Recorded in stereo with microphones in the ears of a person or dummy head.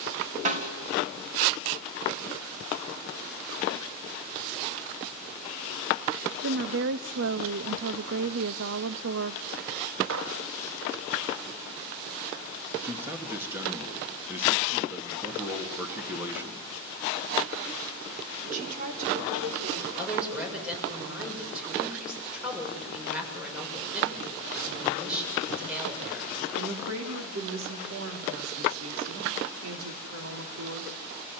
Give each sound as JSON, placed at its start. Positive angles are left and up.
{"t": 0.5, "sound": "a snare drum", "side_deg": -45, "distance_m": 3.5}
{"t": 6.4, "sound": "a woman speaking", "side_deg": -65, "distance_m": 0.7}
{"t": 10.1, "sound": "a gunshot", "side_deg": -80, "distance_m": 2.5}
{"t": 12.8, "sound": "a man speaking", "side_deg": -10, "distance_m": 3.0}
{"t": 18.4, "sound": "a woman speaking", "side_deg": -40, "distance_m": 3.0}
{"t": 19.9, "sound": "a woman speaking", "side_deg": -5, "distance_m": 7.0}
{"t": 26.5, "sound": "a woman speaking", "side_deg": -75, "distance_m": 4.0}